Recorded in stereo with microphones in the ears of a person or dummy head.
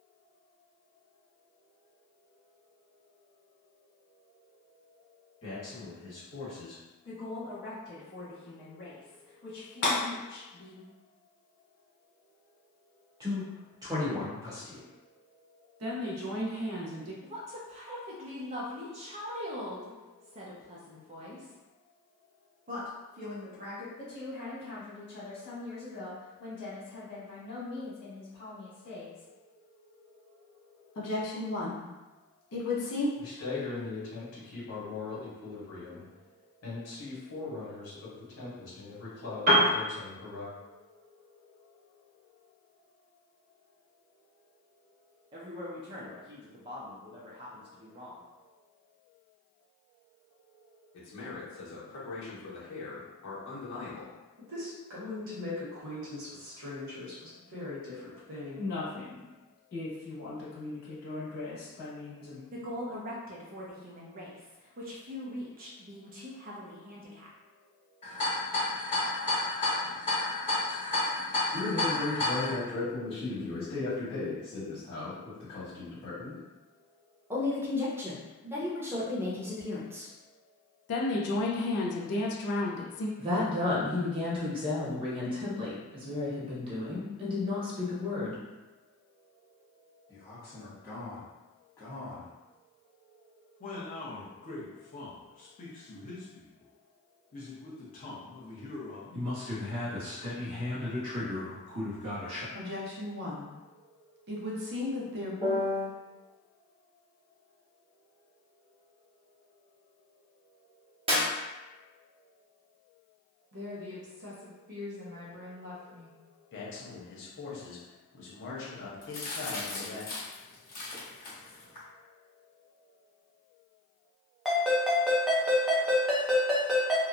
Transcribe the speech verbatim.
Jackson with his forces. The goal erected for the human race, which few reach, being two twenty-one custody. Then they joined hands and did. What a perfectly lovely child, said a pleasant voice. But, feeling the dragon, the two had encountered each other some years ago when Dennis had been by no means in his palmiest days. Objection one. It would seem we stagger in the attempt to keep our moral equilibrium and see forerunners of the tempest in every cloud that floats on the horizon. Everywhere we turn, our heed to the bottom of whatever happens to be wrong. Its merits as a preparation for the hare are undeniable. But this going to make acquaintance with strangers was a very different thing. Nothing. If you want to communicate your address by means of the goal erected for the human race, which few reach, being too heavily handicapped. You remain going to buy that dreadful machine of yours day after day, said Miss Howe of the costume department. Only the conjecture that he would shortly make his appearance. Then they joined hands and danced round it. Seemed that done, he began to examine the ring intently, as Mary had been doing, and did not speak a word. The oxen are gone, gone. When our great father speaks to his people, is it with the tongue of a Huron? He must have had a steady hand and a trigger who could have got a shot. Objection one. It would seem that there were... There the obsessive fears in my brain left me. Jackson and his forces was marching on his side of the rest.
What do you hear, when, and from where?
5.4 s a man speaking: 25° left (ahead or behind), 1.5 m
7.0 s a woman speaking: 55° left (ahead or behind), 1.1 m
9.8 s breaking glass: 50° left (ahead or behind), 1.7 m
13.2 s a man speaking: 15° right (ahead or behind), 0.8 m
15.8 s a woman speaking: 80° right, 0.9 m
17.2 s a woman speaking: 35° right (ahead or behind), 0.6 m
22.7 s a woman speaking: 40° right (ahead or behind), 1.0 m
24.0 s a woman speaking: 45° left (ahead or behind), 1.4 m
30.9 s a woman speaking: 75° left (ahead or behind), 1.2 m
33.2 s a man speaking: 70° left (ahead or behind), 1.4 m
39.5 s a piano: 40° right (ahead or behind), 1.0 m
45.3 s a man speaking: 25° right (ahead or behind), 0.5 m
50.9 s a man speaking: 75° left (ahead or behind), 1.1 m
54.4 s a woman speaking: 65° right (ahead or behind), 1.1 m
58.6 s a woman speaking: 50° left (ahead or behind), 1.2 m
62.5 s a woman speaking: 40° right (ahead or behind), 0.6 m
68.0 s a rattle: 25° left (ahead or behind), 1.5 m
71.5 s a man speaking: 30° left (ahead or behind), 1.6 m
77.3 s a woman speaking: 15° right (ahead or behind), 0.7 m
80.9 s a woman speaking: 60° left (ahead or behind), 0.6 m
83.2 s a woman speaking: 30° right (ahead or behind), 1.1 m
90.1 s a man speaking: 15° left (ahead or behind), 1.2 m
93.6 s a man speaking: 35° left (ahead or behind), 0.8 m
99.1 s a man speaking: 80° right, 1.4 m
102.5 s a woman speaking: 60° right (ahead or behind), 0.7 m
105.4 s a piano: 25° right (ahead or behind), 0.9 m
111.1 s a clap: 20° right (ahead or behind), 0.6 m
113.5 s a woman speaking: 55° right (ahead or behind), 1.0 m
116.5 s a man speaking: 55° left (ahead or behind), 1.0 m
119.0 s a crack: 45° left (ahead or behind), 1.4 m
124.5 s a ringtone: 5° right (ahead or behind), 0.6 m